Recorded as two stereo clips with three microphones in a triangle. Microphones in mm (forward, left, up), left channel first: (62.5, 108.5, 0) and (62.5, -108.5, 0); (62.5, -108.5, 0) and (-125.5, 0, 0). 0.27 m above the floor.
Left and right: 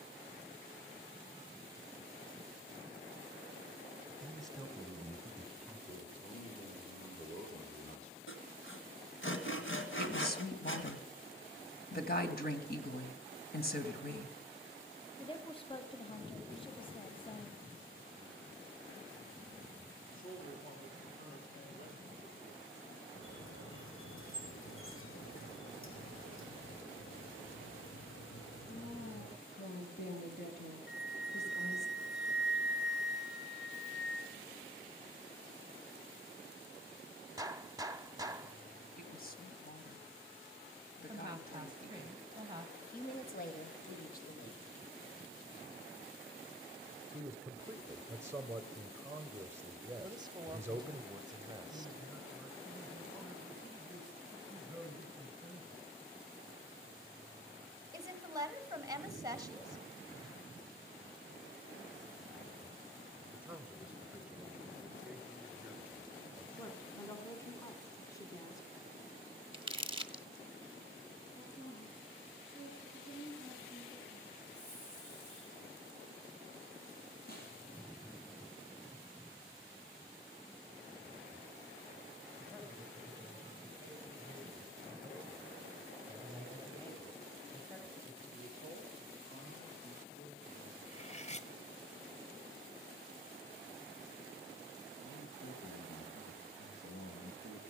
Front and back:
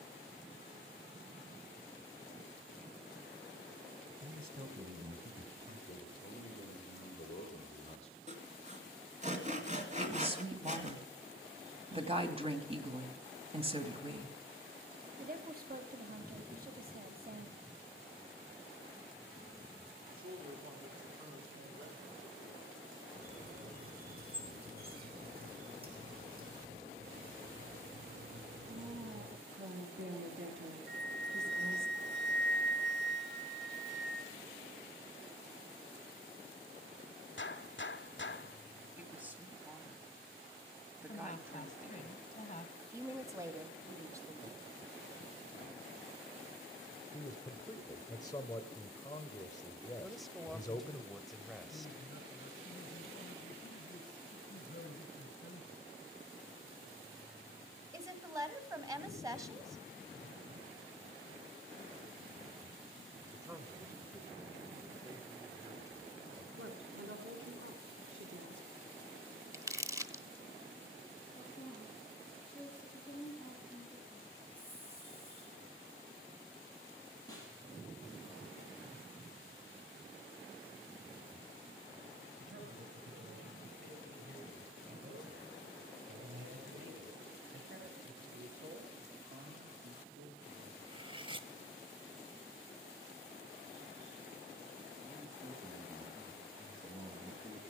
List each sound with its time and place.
4.2 s a man speaking: straight behind, 2 m
5.9 s a man speaking: 30° left, 9 m
8.3 s sawing: 100° left, 2 m
10.0 s a woman speaking: 100° left, 2 m
15.2 s a woman speaking: 140° left, 1.4 m
20.1 s a man speaking: 140° left, 7.5 m
23.1 s a squeak: 105° left, 4 m
28.7 s a woman speaking: 130° left, 4 m
30.9 s a flute: 120° left, 3 m
37.4 s a gunshot: 15° right, 0.7 m
39.0 s a woman speaking: 70° left, 1.9 m
41.1 s a woman speaking: 35° right, 1.3 m
42.8 s a woman speaking: 80° left, 1.5 m
47.1 s a man speaking: 40° right, 1.0 m
50.0 s a man speaking: 120° right, 0.9 m
51.7 s a man speaking: 5° left, 3 m
57.9 s a woman speaking: 145° right, 1.4 m
63.3 s a man speaking: 165° right, 1.3 m
66.6 s a woman speaking: 160° left, 2 m
69.5 s crumpling: 140° right, 0.8 m
71.3 s a woman speaking: 55° left, 8.5 m
74.5 s a hiss: 95° left, 2.5 m
77.3 s a snare drum: 40° left, 7 m
82.4 s a man speaking: 170° left, 6.5 m
88.3 s a man speaking: 135° left, 6 m
90.8 s cutlery clinking: 105° left, 0.7 m
95.0 s a man speaking: 80° left, 4 m